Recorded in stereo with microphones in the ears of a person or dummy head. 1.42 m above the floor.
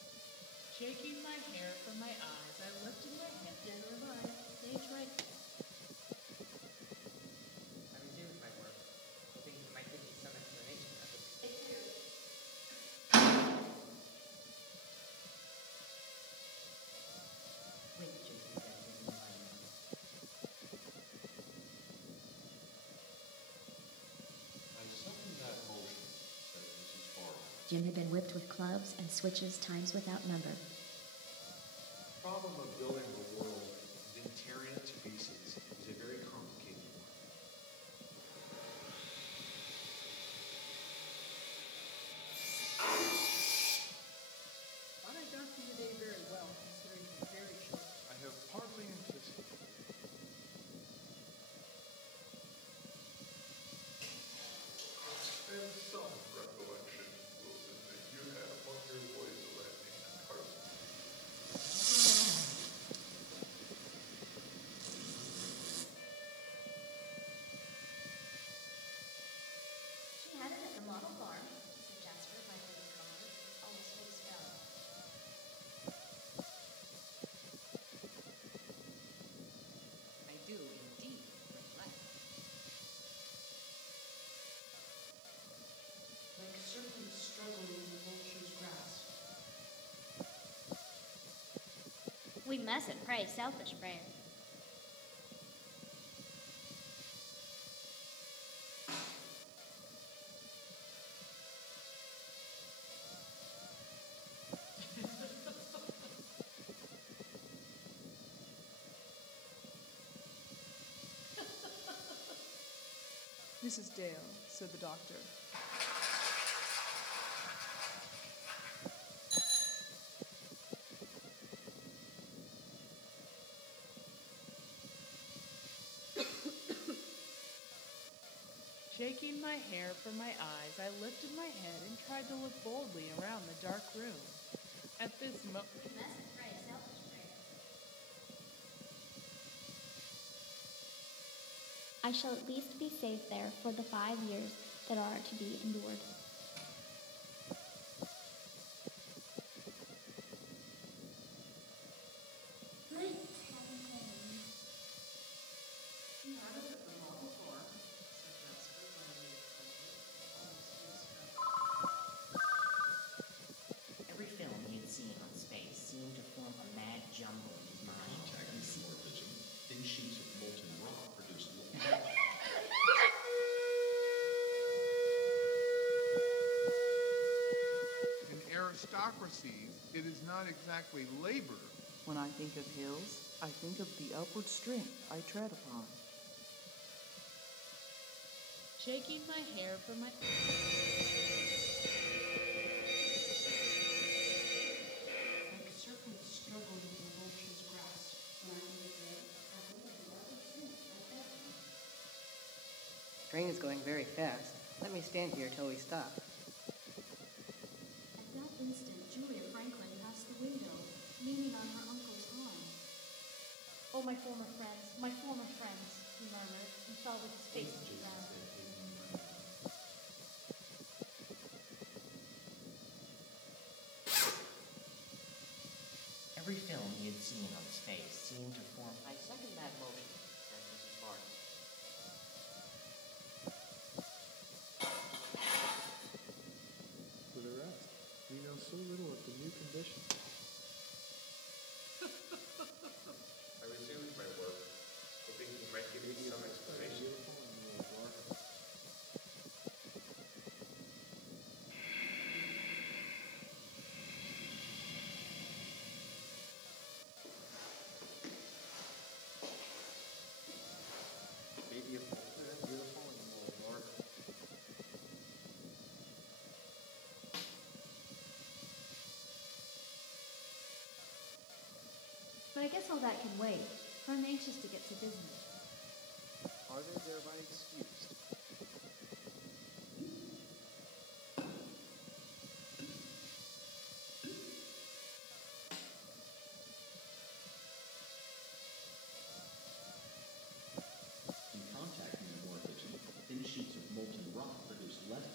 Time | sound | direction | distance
0.7 | a woman speaking | 65° left (ahead or behind) | 2.5 m
3.6 | a woman speaking | 75° left (ahead or behind) | 2 m
5.2 | a pop | 50° right (ahead or behind) | 0.5 m
7.9 | a man speaking | 10° right (ahead or behind) | 2.5 m
11.4 | a door slam | 75° right (ahead or behind) | 1.6 m
17.9 | a man speaking | 80° left | 7.5 m
24.7 | a man speaking | 55° left (ahead or behind) | 5 m
27.7 | a woman speaking | 75° right (ahead or behind) | 0.6 m
32.2 | a man speaking | 50° left (ahead or behind) | 3 m
38.1 | sawing | 85° left | 3 m
42.8 | a clunk | 20° left (ahead or behind) | 6 m
45.0 | a woman speaking | 60° left (ahead or behind) | 2 m
48.1 | a man speaking | centre (ahead or behind) | 1.7 m
54.0 | a toilet flushing | 35° left (ahead or behind) | 3.5 m
55.5 | a man speaking | 5° right (ahead or behind) | 5 m
60.6 | a zipper | 60° right (ahead or behind) | 1.1 m
66.0 | a flute | 55° left (ahead or behind) | 2.5 m
70.2 | a woman speaking | 75° left (ahead or behind) | 4 m
80.3 | a man speaking | 60° right (ahead or behind) | 0.8 m
86.4 | a woman speaking | centre (ahead or behind) | 7 m
92.5 | a woman speaking | 5° left (ahead or behind) | 1.0 m
98.9 | a snare drum | 15° left (ahead or behind) | 8 m
104.8 | a giggle | 80° left | 4 m
111.2 | laughter | 30° left (ahead or behind) | 2.5 m
113.6 | a woman speaking | 15° left (ahead or behind) | 0.5 m
115.5 | crushing | 75° left (ahead or behind) | 4 m
119.3 | a bicycle bell | 25° right (ahead or behind) | 2.5 m
126.2 | a cough | 5° right (ahead or behind) | 0.7 m
128.9 | a woman speaking | 20° left (ahead or behind) | 0.6 m
135.7 | a woman speaking | 85° left | 5.5 m
142.0 | a woman speaking | 35° left (ahead or behind) | 0.7 m
146.6 | tapping | 10° right (ahead or behind) | 3.5 m
152.9 | a child speaking | 50° right (ahead or behind) | 1.2 m
156.2 | a woman speaking | 65° right (ahead or behind) | 2.5 m
161.4 | a ringtone | 25° left (ahead or behind) | 0.7 m
164.1 | a man speaking | 40° left (ahead or behind) | 1.7 m
167.8 | a man speaking | 50° left (ahead or behind) | 5.5 m
171.7 | a giggle | 65° right (ahead or behind) | 0.7 m
173.2 | a flute | 5° left (ahead or behind) | 4.5 m
178.3 | a man speaking | 80° left | 0.6 m
182.1 | a woman speaking | 10° right (ahead or behind) | 0.6 m
188.8 | a woman speaking | 20° right (ahead or behind) | 0.6 m
190.2 | an alarm | 25° left (ahead or behind) | 5 m
195.5 | a woman speaking | 75° left (ahead or behind) | 8.5 m
198.4 | a woman speaking | 55° left (ahead or behind) | 5.5 m
203.3 | a man speaking | 10° right (ahead or behind) | 0.7 m
208.2 | a woman speaking | 65° right (ahead or behind) | 1.8 m
213.9 | a woman speaking | 25° right (ahead or behind) | 1.0 m
217.5 | a man speaking | 55° right (ahead or behind) | 3.5 m
224.1 | a zipper | 55° left (ahead or behind) | 1.5 m
226.4 | a man speaking | 25° left (ahead or behind) | 1.8 m
229.0 | a man speaking | 10° left (ahead or behind) | 2.5 m
234.8 | dishes clattering | 30° left (ahead or behind) | 1.1 m
237.3 | a man speaking | 40° right (ahead or behind) | 0.5 m
240.1 | a pop | 65° right (ahead or behind) | 0.7 m
241.9 | laughter | 75° right (ahead or behind) | 1.0 m
243.6 | a man speaking | 80° left | 4.5 m
246.0 | a man speaking | 65° right (ahead or behind) | 0.8 m
251.7 | breathing | 35° left (ahead or behind) | 0.7 m
257.2 | footsteps | 65° left (ahead or behind) | 4.5 m
261.7 | a man speaking | 70° left (ahead or behind) | 1.8 m
267.3 | a snare drum | 40° left (ahead or behind) | 1.1 m
272.6 | a woman speaking | 80° left | 0.7 m
276.7 | a man speaking | 25° right (ahead or behind) | 0.7 m
280.0 | a pop | 35° left (ahead or behind) | 3 m
285.7 | a snare drum | 40° left (ahead or behind) | 0.7 m
291.5 | a man speaking | 30° right (ahead or behind) | 1.3 m